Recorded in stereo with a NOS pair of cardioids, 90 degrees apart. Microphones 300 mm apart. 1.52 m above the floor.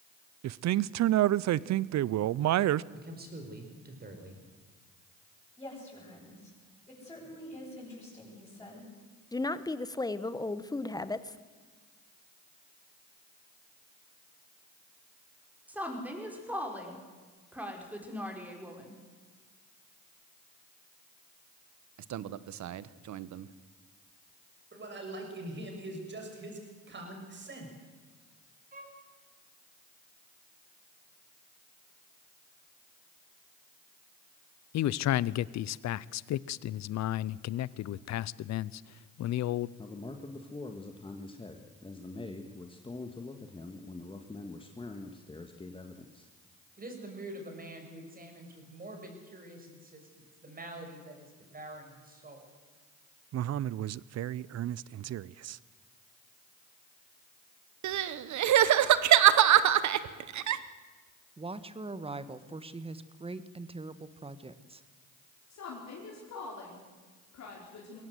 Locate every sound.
0.4 s a man speaking: 70° right, 0.7 m
2.9 s a man speaking: 30° right, 5.5 m
5.6 s a woman speaking: 10° left, 9.5 m
9.3 s a woman speaking: 10° left, 1.2 m
15.7 s a woman speaking: 5° right, 5.5 m
22.0 s a man speaking: 70° right, 1.1 m
24.7 s a man speaking: 40° right, 6.5 m
28.7 s a violin: 25° right, 3.5 m
34.7 s a man speaking: 65° left, 0.7 m
39.8 s a man speaking: 15° left, 1.6 m
46.8 s a woman speaking: 30° right, 6 m
53.3 s a man speaking: 60° right, 0.6 m
57.8 s crying: 70° right, 1.1 m
61.4 s a woman speaking: 20° right, 1.3 m
65.5 s a woman speaking: 65° left, 5 m